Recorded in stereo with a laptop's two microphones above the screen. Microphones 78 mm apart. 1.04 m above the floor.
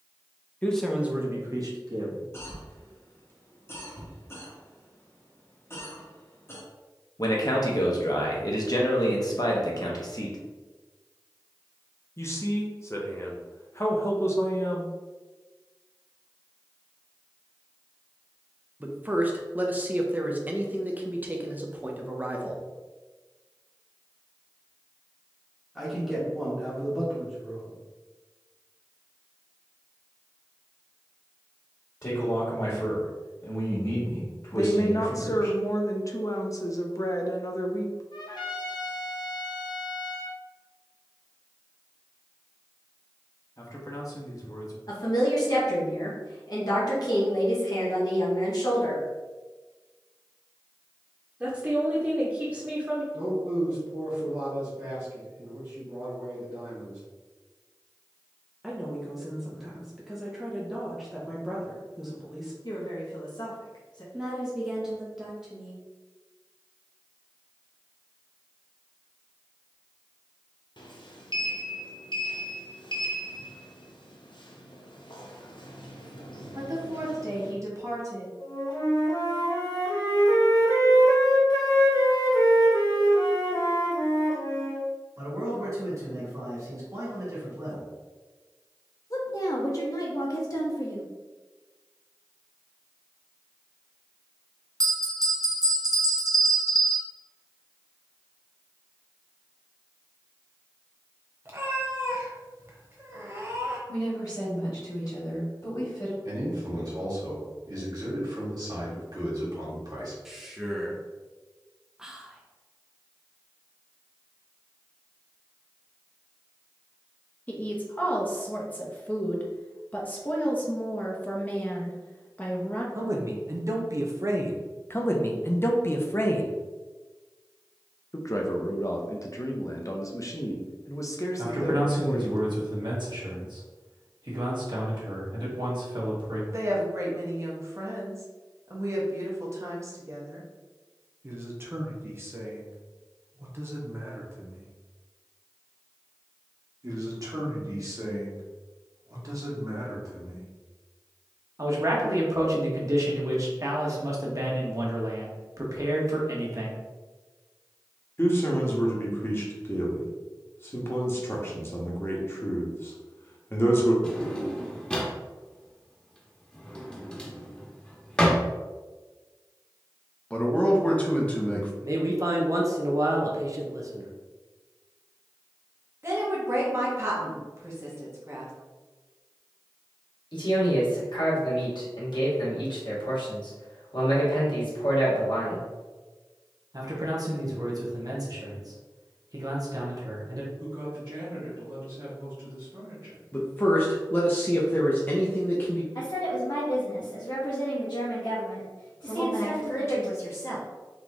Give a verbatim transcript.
Two sermons were to be preached daily. When a county goes dry, it is generally in spite of the county seat. You see, said Anne, how helpless I am. But first, let us see if there is anything that can be taken as a point of arrival. I can get one out of the butler's room. Take a lock of my fur, and when you need me, twist They may not fingers. serve more than two ounces of bread another week. After pronouncing these words, a familiar step drew near, and Doctor King laid his hand on the young man's shoulder. That's the only thing that keeps me from... Don't lose poor Fulada's basket in which you brought away the diamonds. I know he goes in sometimes because I try to dodge that my brother, who's a policeman... You were very philosophic. Said, matters began to look dark to me. But the fourth day he departed. But a world where two and two make five seems quite on a different level. Look now what your night walk has done for you. We never said much to each other, but we fit. An influence also is exerted from the side of goods upon the price. Sure. He eats all sorts of food, but spoils more for man by run. Come with me and don't be afraid. Come with me and don't be afraid. Hoopdriver rode off into dreamland on his machine and was scarcely. After pronouncing these words with immense assurance, he glanced down at her and at once fell a prey. They have a great many young friends, and we have beautiful times together. It is eternity saying, what does it matter to me? It is eternity saying, what does it matter to me? I was rapidly approaching the condition to which Alice must have been in Wonderland, prepared for anything. Two sermons were to be preached daily, simple instructions on the great truths, and those who... But a world where two and two make... May we find once in a while a patient listener. Then it would break my cotton, persisted Scrap. Eteonius carved the meat and gave them each their portions, while Megapenthes poured out the wine. After pronouncing these words with immense assurance, he glanced down at her and at... Who got the janitor to let us have most of this furniture? But first, let us see if there is anything that can be... I said it was my business, as representing the German government, to see that furniture was yourself.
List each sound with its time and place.
0.6 s a man speaking: 20° left (ahead or behind), 0.6 m; by 2.2 s 65° right (ahead or behind), 1.4 m
2.3 s a cough: 35° left (ahead or behind), 1.8 m
7.2 s a man speaking: 55° left (ahead or behind), 1.2 m
12.2 s a man speaking: 35° left (ahead or behind), 0.7 m
18.8 s a man speaking: 20° right (ahead or behind), 0.5 m
25.8 s a man speaking: 5° right (ahead or behind), 1.0 m
32.0 s a man speaking: 50° left (ahead or behind), 1.9 m
34.5 s a woman speaking: 45° left (ahead or behind), 0.8 m
38.1 s a trumpet: 65° left (ahead or behind), 0.6 m
43.6 s a man speaking: 50° left (ahead or behind), 1.3 m
44.9 s a woman speaking: 55° left (ahead or behind), 1.3 m
51.4 s a woman speaking: 25° right (ahead or behind), 1.2 m
53.1 s a man speaking: 30° right (ahead or behind), 1.2 m
58.6 s a woman speaking: 5° right (ahead or behind), 0.7 m
62.6 s a woman speaking: 65° left (ahead or behind), 1.5 m
64.1 s a woman speaking: 5° right (ahead or behind), 0.8 m
70.8 s a sliding door: 85° left, 0.7 m
76.5 s a woman speaking: 45° right (ahead or behind), 1.9 m
78.4 s a flute: 60° left (ahead or behind), 1.7 m
85.2 s a man speaking: 40° right (ahead or behind), 1.9 m
89.1 s a woman speaking: 50° left (ahead or behind), 1.3 m
94.8 s a bell: 50° right (ahead or behind), 0.8 m
101.5 s a cat meowing: 35° right (ahead or behind), 1.0 m
103.9 s a woman speaking: 65° left (ahead or behind), 1.8 m
106.2 s a man speaking: 55° right (ahead or behind), 1.7 m
110.2 s a man speaking: 5° right (ahead or behind), 1.1 m
112.0 s whispering: 5° right (ahead or behind), 0.6 m
117.5 s a woman speaking: 20° left (ahead or behind), 0.9 m
123.0 s a man speaking: 40° right (ahead or behind), 0.7 m
124.9 s a man speaking: 35° left (ahead or behind), 0.5 m
128.1 s a man speaking: 45° left (ahead or behind), 0.6 m
131.4 s a man speaking: 70° right (ahead or behind), 1.6 m
136.5 s a woman speaking: 40° right (ahead or behind), 0.9 m
141.2 s a man speaking: 30° right (ahead or behind), 0.9 m
146.8 s a man speaking: 50° right (ahead or behind), 1.6 m
151.6 s a man speaking: 45° right (ahead or behind), 1.3 m
158.2 s a man speaking: 30° left (ahead or behind), 1.3 m
164.0 s a drawer: 10° left (ahead or behind), 1.2 m
170.3 s a man speaking: 15° left (ahead or behind), 0.9 m
171.8 s a man speaking: 45° right (ahead or behind), 0.8 m
176.0 s a woman speaking: 35° right (ahead or behind), 1.1 m
180.3 s a man speaking: 75° left (ahead or behind), 1.8 m
186.7 s a man speaking: 50° right (ahead or behind), 0.9 m
190.6 s a woman speaking: 45° right (ahead or behind), 1.4 m
193.3 s a man speaking: 25° left (ahead or behind), 0.5 m
195.9 s a woman speaking: 70° left (ahead or behind), 1.3 m
199.1 s a woman speaking: 35° left (ahead or behind), 0.8 m